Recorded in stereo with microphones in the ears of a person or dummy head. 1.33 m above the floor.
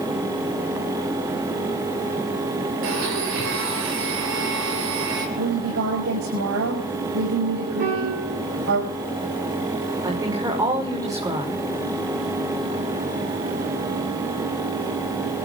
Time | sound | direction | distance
2.8 | a blender | 75° right (ahead or behind) | 6.5 m
5.4 | a woman speaking | 75° right (ahead or behind) | 6.5 m
7.8 | a piano | 40° right (ahead or behind) | 9 m
10.0 | a woman speaking | 20° right (ahead or behind) | 5.5 m